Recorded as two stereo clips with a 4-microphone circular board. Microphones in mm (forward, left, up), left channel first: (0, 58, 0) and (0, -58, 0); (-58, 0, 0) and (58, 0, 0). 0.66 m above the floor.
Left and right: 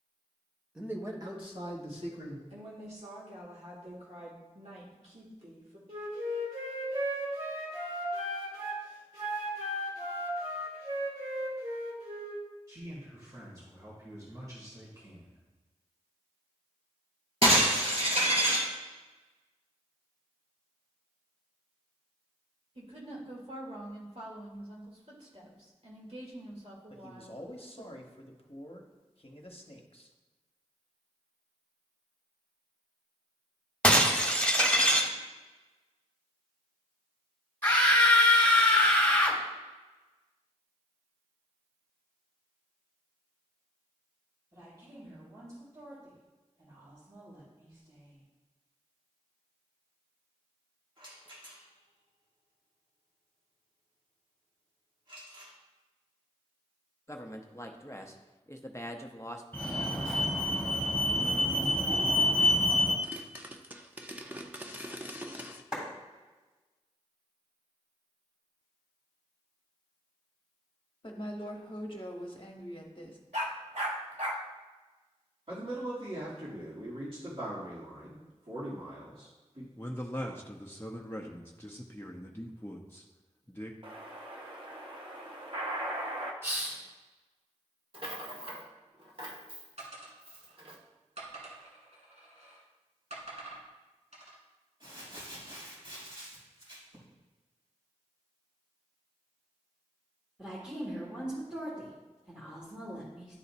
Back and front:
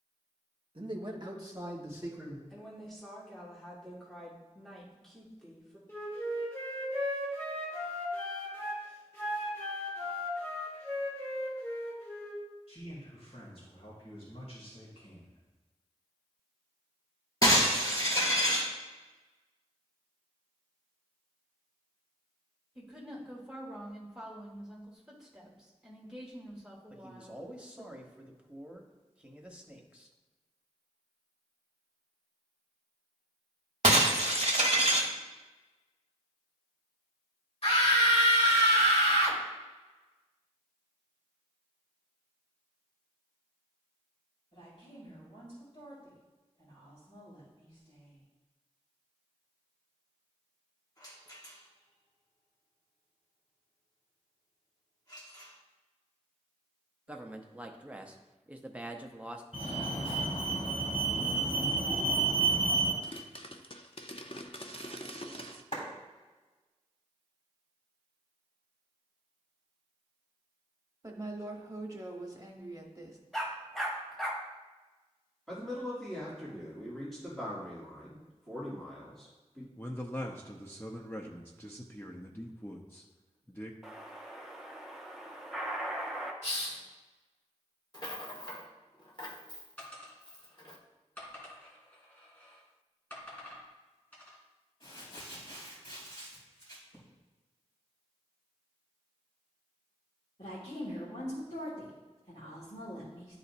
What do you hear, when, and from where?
0.8 s a man speaking: 10° right, 0.9 m; by 2.4 s 70° right, 2 m
2.5 s a woman speaking: 95° right, 1.4 m
5.9 s a flute: 110° right, 2.0 m
12.7 s a man speaking: 150° right, 2 m
17.4 s breaking glass: 120° right, 1.9 m
22.8 s a woman speaking: 85° right, 2 m
26.9 s a man speaking: 75° left, 0.9 m
33.8 s breaking glass: 15° left, 0.8 m
37.6 s a scream: 165° left, 1.8 m
44.5 s a woman speaking: 140° right, 3 m
51.0 s a rattle: 130° right, 1.2 m
57.1 s a man speaking: 60° left, 0.6 m
59.5 s a fire alarm: 170° left, 3 m
63.0 s a pop: 160° right, 0.5 m
65.7 s a clap: 170° right, 3 m
71.0 s a woman speaking: 55° left, 1.0 m
73.3 s a dog barking: 95° right, 1.3 m
75.5 s a man speaking: 95° right, 1.7 m
79.8 s a man speaking: 135° left, 0.6 m
83.8 s an explosion: 85° right, 0.9 m
86.4 s a hiss: 160° right, 1.8 m
87.9 s a rattle: 130° right, 1.0 m
89.8 s a dropped coin: 105° right, 2 m
94.8 s crumpling: 130° right, 3 m
100.4 s a woman speaking: 170° right, 1.5 m